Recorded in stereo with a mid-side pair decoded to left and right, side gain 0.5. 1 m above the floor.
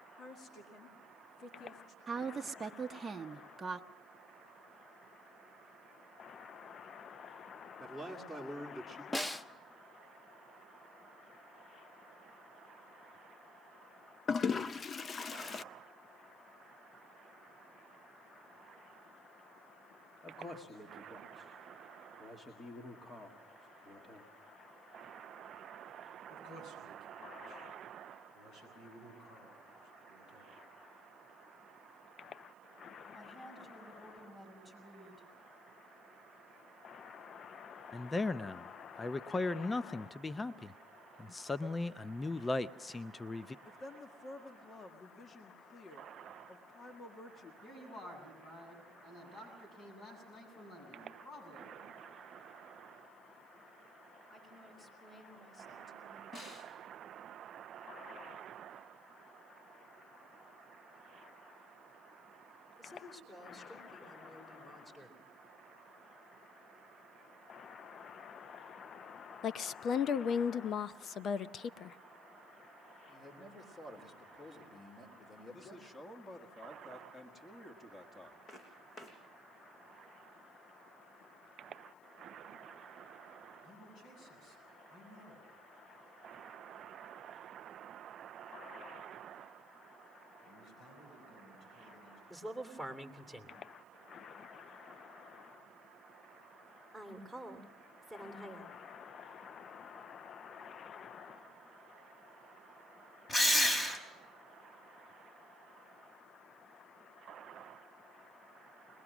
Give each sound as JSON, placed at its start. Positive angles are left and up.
{"t": 0.2, "sound": "a woman speaking", "azimuth_deg": 60, "distance_m": 1.9}
{"t": 2.1, "sound": "a woman speaking", "azimuth_deg": -20, "distance_m": 0.8}
{"t": 7.8, "sound": "a man speaking", "azimuth_deg": 15, "distance_m": 2.0}
{"t": 9.1, "sound": "a snare drum", "azimuth_deg": 20, "distance_m": 0.8}
{"t": 14.3, "sound": "a toilet flushing", "azimuth_deg": 40, "distance_m": 0.5}
{"t": 20.2, "sound": "a man speaking", "azimuth_deg": 30, "distance_m": 1.9}
{"t": 26.3, "sound": "a man speaking", "azimuth_deg": 65, "distance_m": 9.5}
{"t": 33.1, "sound": "a woman speaking", "azimuth_deg": 20, "distance_m": 6.5}
{"t": 37.9, "sound": "a man speaking", "azimuth_deg": 30, "distance_m": 0.5}
{"t": 43.6, "sound": "a woman speaking", "azimuth_deg": 45, "distance_m": 1.4}
{"t": 47.6, "sound": "a man speaking", "azimuth_deg": 55, "distance_m": 7.5}
{"t": 54.3, "sound": "a woman speaking", "azimuth_deg": 30, "distance_m": 5.5}
{"t": 56.3, "sound": "a snare drum", "azimuth_deg": 45, "distance_m": 4.5}
{"t": 62.8, "sound": "a man speaking", "azimuth_deg": 30, "distance_m": 5.0}
{"t": 69.4, "sound": "a woman speaking", "azimuth_deg": 55, "distance_m": 0.6}
{"t": 73.1, "sound": "a man speaking", "azimuth_deg": 40, "distance_m": 3.5}
{"t": 75.5, "sound": "a man speaking", "azimuth_deg": 25, "distance_m": 2.0}
{"t": 78.5, "sound": "footsteps", "azimuth_deg": 45, "distance_m": 3.5}
{"t": 83.6, "sound": "a man speaking", "azimuth_deg": 65, "distance_m": 8.0}
{"t": 90.4, "sound": "a man speaking", "azimuth_deg": 65, "distance_m": 5.5}
{"t": 92.3, "sound": "a man speaking", "azimuth_deg": 15, "distance_m": 3.0}
{"t": 96.9, "sound": "a woman speaking", "azimuth_deg": 15, "distance_m": 3.0}
{"t": 103.3, "sound": "a drill", "azimuth_deg": 30, "distance_m": 3.5}